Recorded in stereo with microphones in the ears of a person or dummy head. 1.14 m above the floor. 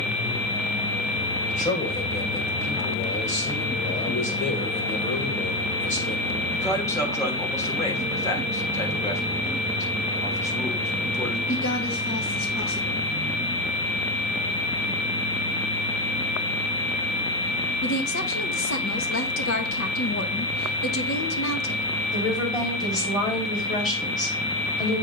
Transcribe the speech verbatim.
The trouble had been that the people were all asleep while I was there in the early morning asleep. He caught himself drawing almost away from the facts of typographic movement, office rules, reported. Be gone as fast as possible. With the exception of the sentinels left to guard Captain Wharton, the dragoons mounted. The riverbank is lined with Russians, and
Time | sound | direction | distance
1.5 | a man speaking | 35° left (ahead or behind) | 1.4 m
6.5 | a man speaking | 15° left (ahead or behind) | 1.5 m
11.5 | a woman speaking | 55° left (ahead or behind) | 1.5 m
17.8 | a woman speaking | 75° left (ahead or behind) | 1.3 m
22.1 | a woman speaking | 25° left (ahead or behind) | 3 m